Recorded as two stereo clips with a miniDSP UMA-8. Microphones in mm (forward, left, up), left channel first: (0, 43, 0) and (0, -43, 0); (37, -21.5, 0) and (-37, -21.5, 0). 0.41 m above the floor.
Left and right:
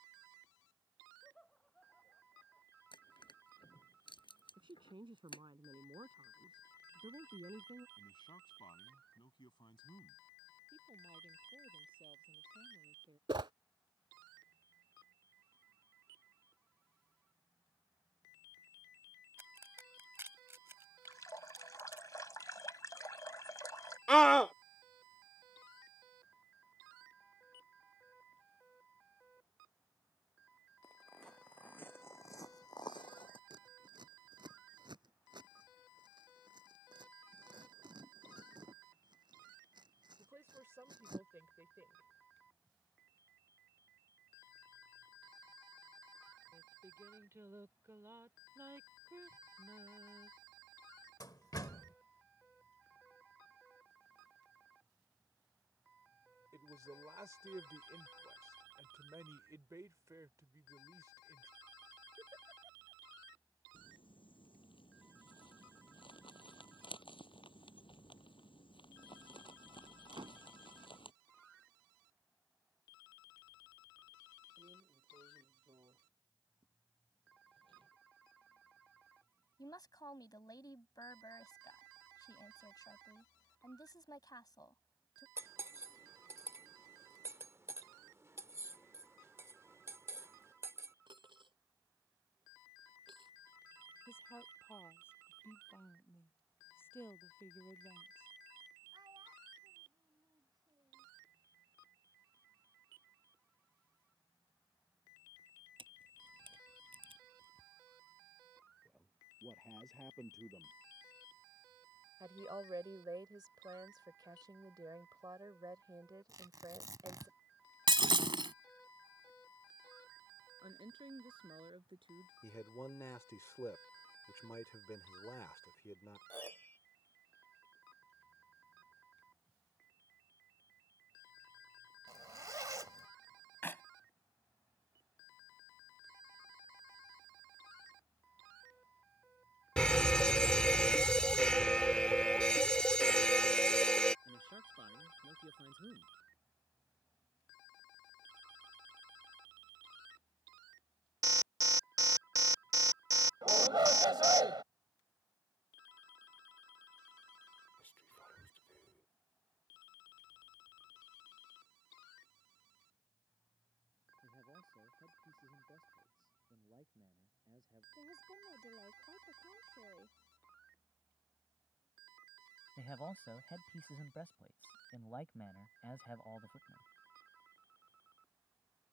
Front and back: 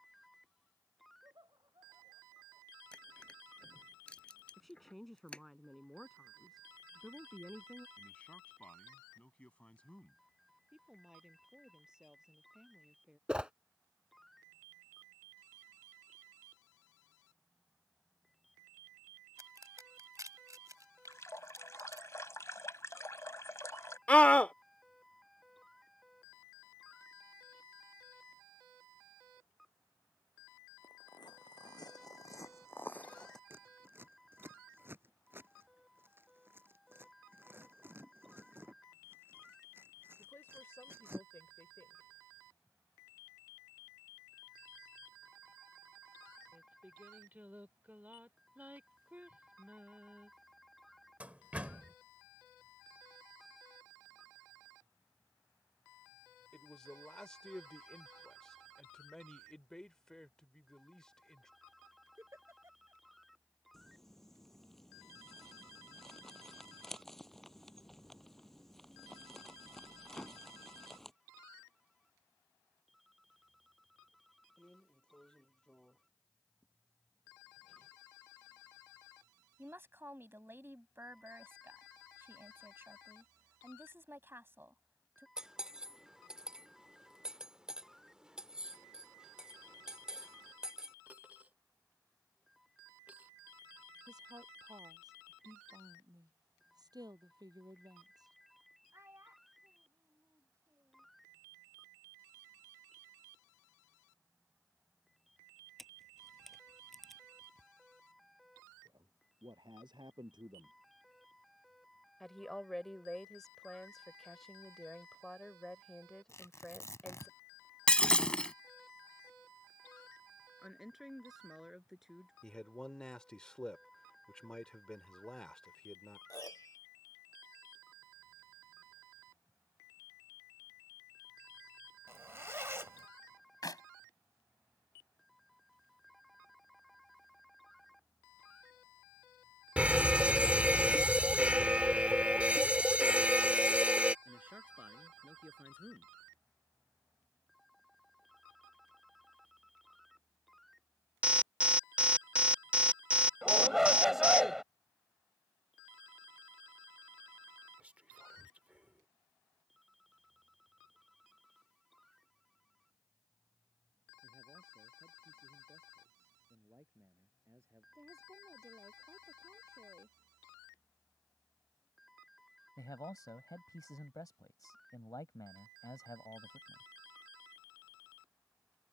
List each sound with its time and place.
1.2 s laughter: 170° left
2.9 s crushing: 75° left
4.6 s a woman speaking: 90° right
8.0 s a man speaking: 75° left
10.7 s a woman speaking: 100° right
13.3 s a whoosh: 105° right
19.4 s a crack: 145° right
21.1 s a running tap: 45° left
24.1 s a scream: 25° left
30.8 s footsteps: 5° left; by 33.4 s 85° left
33.5 s scissors: 120° right
40.2 s a woman speaking: 40° right
46.5 s singing: 125° right
51.2 s a door slam: 115° left
56.5 s a man speaking: 75° right
62.2 s a giggle: 130° right
63.7 s crumpling: 85° left
70.1 s a door slam: 80° right
74.6 s a drawer: 75° right
79.6 s a woman speaking: 125° left
85.4 s cutlery clinking: 110° right
91.1 s cutlery clinking: 110° right
94.1 s a woman speaking: 155° left
98.9 s a child speaking: 130° right
105.8 s a camera shutter: 90° right
108.8 s a man speaking: 175° left
112.2 s a woman speaking: 85° right
116.3 s tearing paper: 45° right
117.9 s breaking glass: 75° right
120.6 s a woman speaking: 95° right
122.4 s a man speaking: 70° left
126.3 s a piano: 25° left
132.1 s a zipper: 130° right
133.6 s a clap: 25° left
139.8 s a fire alarm: 150° left
144.2 s a man speaking: 115° right
151.2 s an alarm: 115° right
153.4 s a shout: 95° right
157.8 s whispering: 135° left
164.2 s a man speaking: 130° right
167.9 s a woman speaking: 135° right
172.8 s a man speaking: 25° left